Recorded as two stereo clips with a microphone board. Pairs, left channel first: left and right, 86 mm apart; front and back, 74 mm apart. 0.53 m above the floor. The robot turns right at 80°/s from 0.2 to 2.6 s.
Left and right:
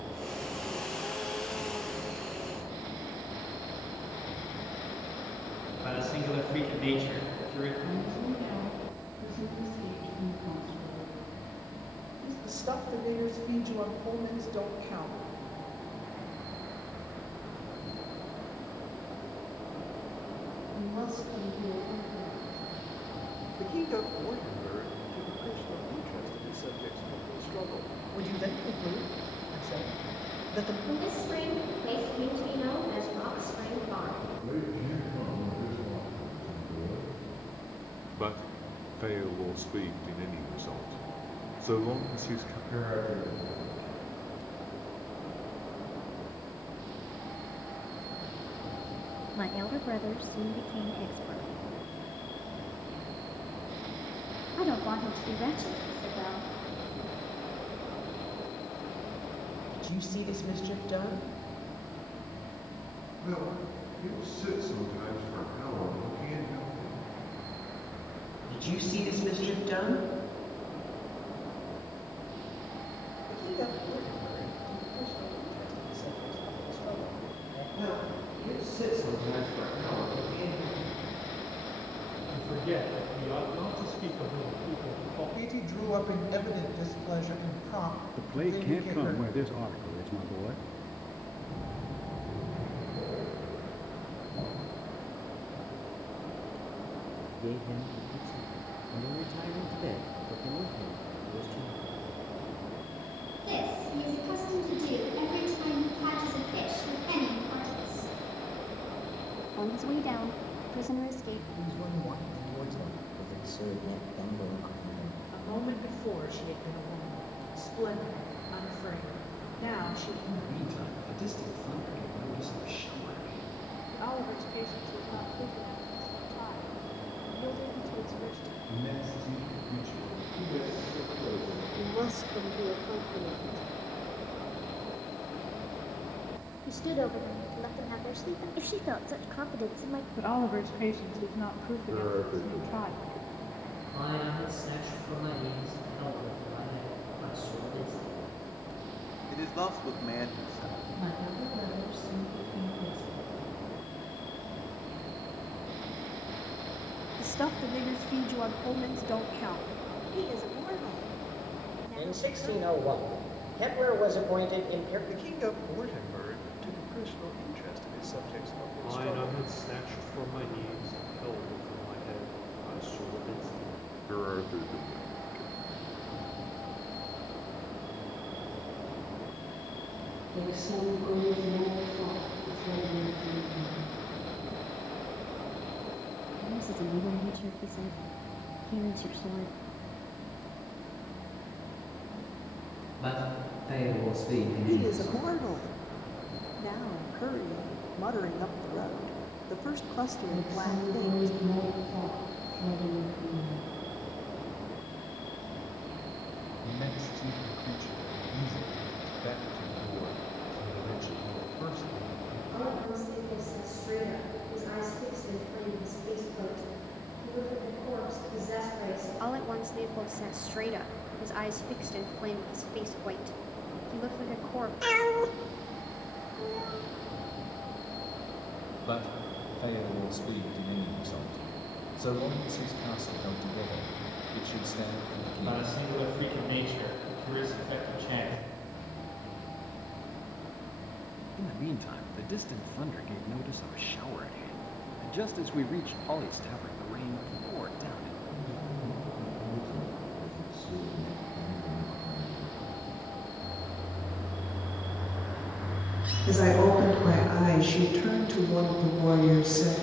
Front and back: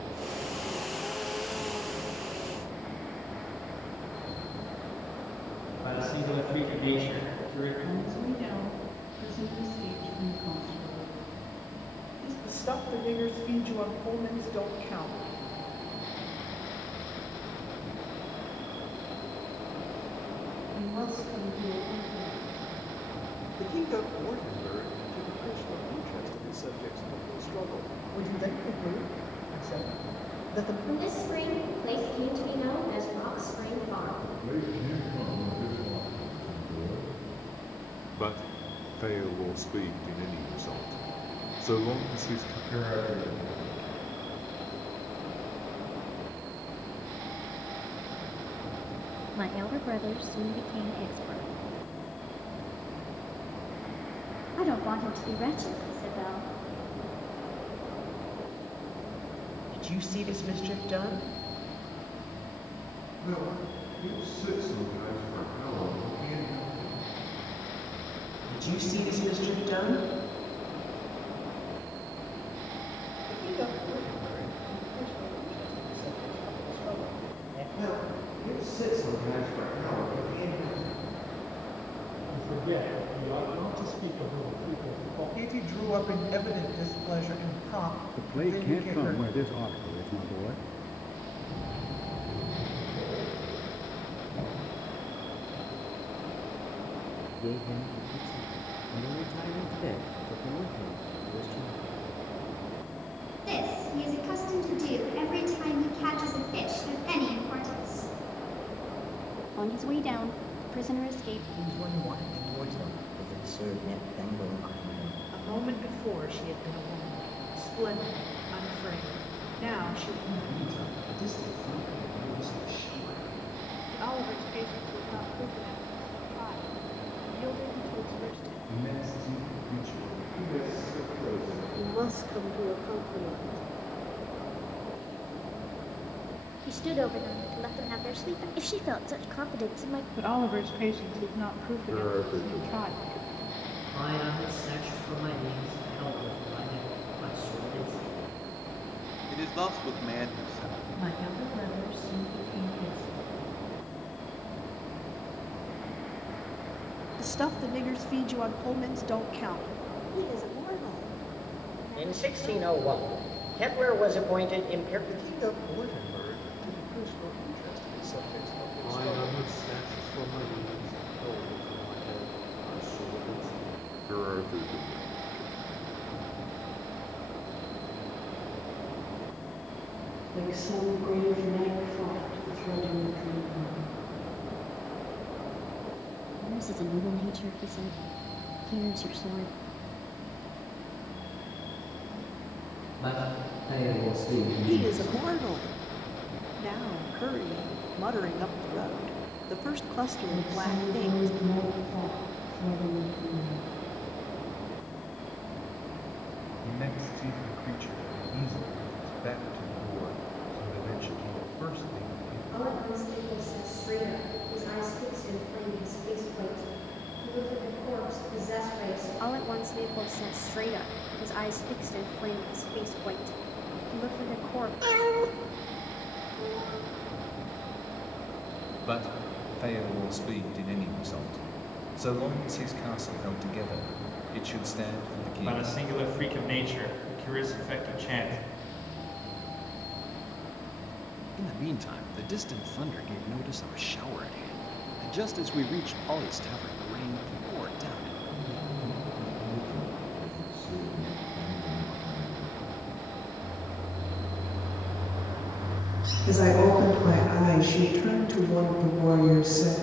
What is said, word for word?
Para single a freak of nature. The stuff the niggers feed you on Pullmans don't count. You must endure ignorance. The king got Ortenberg to took a personal interest in his subjects' uphill struggle. Would you then conclude, I said, that the... This spring, the place came to be known as Rock Spring Farm. But fail or succeed in any result, so long as his character. My elder brother soon became expert. I don't want him to be wretched, said Belle. Did you see this mischief done? Well, people sit sometimes for an hour and can't help it. Did you see this mischief done? The king got Ortenberg to took a personal interest in the subject's uphill struggle. And well, people sit sometimes for an hour and can't help it. You forget that we ought not to speak of little people. Paquette drew up in evident displeasure and prompt. The plague can't come her. Where this article is, my boy. I gave him a good supper, and when retiring to bed, took him with me to his chamber. This he is accustomed to do every time he catches a fish of any importance. On his way down, the prisoner escaped. He was going wildly towards them, with absurd net dangling behind him. A moment before she had been a woman, splendid, unafraid. Now she... Who believes I have a distant friend who knew this was a show I made? But Oliver's patience was not proof enough to stand trial, and yielded to its first test. He met two creatures who were so close. You must come to a compromise. He stood over them to let them have their sleep. If she felt such confidence in my... But Oliver's patience was not proof enough to stand trial. Fine, I have snatched from my knees and held over my head my sordid estate. It is thus with man himself. My elder brother soon became expert. The stuff the niggers feed you on Pullmans don't count. He is immortal. In sixteen oh one, Kepler was appointed imperial... The king of Ortenberg took a personal interest in his subjects' uphill struggle. Mine I have snatched from my knees and held over my head my sordid estate. Sir Arthur de Melk. There was some grave night thought threading the dream. Yours is a noble nature, he said. Here is your sword. But fail will speak in He is immortal. Now, hurrying, muttering up the road, the first cluster like of black things. Night thought threading a dream. He met Stephen Creature at an easel with its back to the door, so that it should be firstly in. Oliver's Staples sat straight up, his eyes fixed in flame, his face white. He looked like a corpse possessed by a... All at once Leopold sat straight up, his eyes fixed in flame, his face white. He looked like a corpse. But fail or speed in any result, so long as his castle held together, it should stand for the king. Not a singular freak of nature, a curious effect of chance. In the meantime, the distant thunder gave notice of a shower at hand, and just as we reached Polly's tavern, the rain poured down and... He was going wildly towards them, with absurd net dangling behind him. As I opened my eyes, she turned to one of the warriors, said,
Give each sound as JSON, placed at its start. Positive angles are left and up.
{"t": 5.8, "sound": "a man speaking", "azimuth_deg": 5, "distance_m": 4.5}
{"t": 7.8, "sound": "a woman speaking", "azimuth_deg": -85, "distance_m": 6.0}
{"t": 12.4, "sound": "a woman speaking", "azimuth_deg": -60, "distance_m": 2.5}
{"t": 20.8, "sound": "a woman speaking", "azimuth_deg": -110, "distance_m": 4.0}
{"t": 23.6, "sound": "a man speaking", "azimuth_deg": 35, "distance_m": 1.5}
{"t": 28.1, "sound": "a man speaking", "azimuth_deg": -5, "distance_m": 2.0}
{"t": 30.9, "sound": "a woman speaking", "azimuth_deg": -20, "distance_m": 7.5}
{"t": 34.2, "sound": "a man speaking", "azimuth_deg": -105, "distance_m": 6.0}
{"t": 38.2, "sound": "a man speaking", "azimuth_deg": -35, "distance_m": 1.1}
{"t": 42.7, "sound": "a man speaking", "azimuth_deg": -55, "distance_m": 3.0}
{"t": 49.3, "sound": "a woman speaking", "azimuth_deg": 135, "distance_m": 0.8}
{"t": 54.6, "sound": "a woman speaking", "azimuth_deg": 35, "distance_m": 1.4}
{"t": 59.7, "sound": "a woman speaking", "azimuth_deg": 105, "distance_m": 2.0}
{"t": 63.2, "sound": "a man speaking", "azimuth_deg": -15, "distance_m": 7.0}
{"t": 68.5, "sound": "a woman speaking", "azimuth_deg": 15, "distance_m": 5.0}
{"t": 73.3, "sound": "a man speaking", "azimuth_deg": 115, "distance_m": 3.0}
{"t": 77.8, "sound": "a man speaking", "azimuth_deg": -35, "distance_m": 9.5}
{"t": 82.3, "sound": "a woman speaking", "azimuth_deg": -165, "distance_m": 3.5}
{"t": 85.4, "sound": "a woman speaking", "azimuth_deg": 50, "distance_m": 2.5}
{"t": 88.2, "sound": "a man speaking", "azimuth_deg": -25, "distance_m": 0.8}
{"t": 91.3, "sound": "a splash", "azimuth_deg": -30, "distance_m": 4.0}
{"t": 97.3, "sound": "a man speaking", "azimuth_deg": -45, "distance_m": 1.0}
{"t": 103.5, "sound": "a woman speaking", "azimuth_deg": -85, "distance_m": 5.5}
{"t": 109.5, "sound": "a woman speaking", "azimuth_deg": 70, "distance_m": 1.0}
{"t": 111.6, "sound": "a man speaking", "azimuth_deg": 105, "distance_m": 2.0}
{"t": 115.3, "sound": "a woman speaking", "azimuth_deg": 110, "distance_m": 2.0}
{"t": 120.3, "sound": "a man speaking", "azimuth_deg": -10, "distance_m": 6.0}
{"t": 123.9, "sound": "a woman speaking", "azimuth_deg": 115, "distance_m": 1.8}
{"t": 128.7, "sound": "a man speaking", "azimuth_deg": -45, "distance_m": 8.0}
{"t": 130.3, "sound": "a man speaking", "azimuth_deg": -110, "distance_m": 7.5}
{"t": 131.8, "sound": "a woman speaking", "azimuth_deg": -125, "distance_m": 1.3}
{"t": 136.7, "sound": "a woman speaking", "azimuth_deg": 100, "distance_m": 1.6}
{"t": 138.6, "sound": "a woman speaking", "azimuth_deg": -105, "distance_m": 0.7}
{"t": 140.2, "sound": "a woman speaking", "azimuth_deg": 110, "distance_m": 0.9}
{"t": 141.9, "sound": "a man speaking", "azimuth_deg": -80, "distance_m": 1.3}
{"t": 143.9, "sound": "a man speaking", "azimuth_deg": -105, "distance_m": 7.0}
{"t": 149.3, "sound": "a man speaking", "azimuth_deg": 75, "distance_m": 1.1}
{"t": 151.0, "sound": "a woman speaking", "azimuth_deg": -70, "distance_m": 3.5}
{"t": 157.2, "sound": "a woman speaking", "azimuth_deg": 80, "distance_m": 0.9}
{"t": 160.1, "sound": "a woman speaking", "azimuth_deg": -10, "distance_m": 1.1}
{"t": 162.0, "sound": "a man speaking", "azimuth_deg": -105, "distance_m": 2.0}
{"t": 165.1, "sound": "a man speaking", "azimuth_deg": 5, "distance_m": 1.9}
{"t": 168.8, "sound": "a man speaking", "azimuth_deg": 10, "distance_m": 1.2}
{"t": 174.1, "sound": "a man speaking", "azimuth_deg": 150, "distance_m": 0.7}
{"t": 180.3, "sound": "a woman speaking", "azimuth_deg": -85, "distance_m": 10.0}
{"t": 186.4, "sound": "a woman speaking", "azimuth_deg": 100, "distance_m": 0.7}
{"t": 193.0, "sound": "a man speaking", "azimuth_deg": 5, "distance_m": 5.0}
{"t": 194.7, "sound": "a woman speaking", "azimuth_deg": 100, "distance_m": 1.1}
{"t": 200.3, "sound": "a woman speaking", "azimuth_deg": -40, "distance_m": 3.0}
{"t": 206.6, "sound": "a man speaking", "azimuth_deg": 60, "distance_m": 2.0}
{"t": 212.5, "sound": "a woman speaking", "azimuth_deg": -50, "distance_m": 9.0}
{"t": 219.2, "sound": "a woman speaking", "azimuth_deg": -25, "distance_m": 1.0}
{"t": 224.8, "sound": "a cat meowing", "azimuth_deg": -175, "distance_m": 0.8}
{"t": 228.8, "sound": "a man speaking", "azimuth_deg": 90, "distance_m": 2.0}
{"t": 235.4, "sound": "a man speaking", "azimuth_deg": -85, "distance_m": 3.5}
{"t": 241.4, "sound": "a man speaking", "azimuth_deg": 95, "distance_m": 0.7}
{"t": 248.3, "sound": "a man speaking", "azimuth_deg": 65, "distance_m": 3.5}
{"t": 253.4, "sound": "a bird", "azimuth_deg": -165, "distance_m": 3.0}
{"t": 256.3, "sound": "a woman speaking", "azimuth_deg": 10, "distance_m": 7.0}